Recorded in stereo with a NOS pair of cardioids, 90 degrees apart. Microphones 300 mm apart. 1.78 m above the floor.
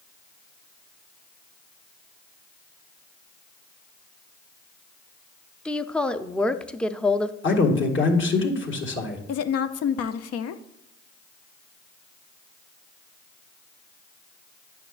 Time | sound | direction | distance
5.7 | a woman speaking | 5° left | 0.5 m
7.4 | a man speaking | 45° left | 1.8 m
9.3 | a woman speaking | 65° left | 0.7 m